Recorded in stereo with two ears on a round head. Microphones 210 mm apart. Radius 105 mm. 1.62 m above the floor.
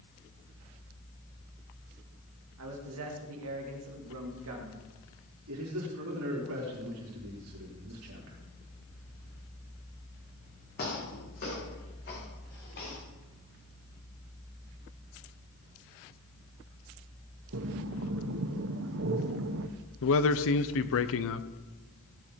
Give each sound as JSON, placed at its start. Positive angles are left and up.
{"t": 2.6, "sound": "a man speaking", "side_deg": -65, "distance_m": 2.5}
{"t": 5.5, "sound": "a man speaking", "side_deg": -70, "distance_m": 4.5}
{"t": 10.8, "sound": "footsteps", "side_deg": 40, "distance_m": 5.0}
{"t": 17.5, "sound": "breathing", "side_deg": -55, "distance_m": 0.7}
{"t": 20.0, "sound": "a man speaking", "side_deg": 60, "distance_m": 0.8}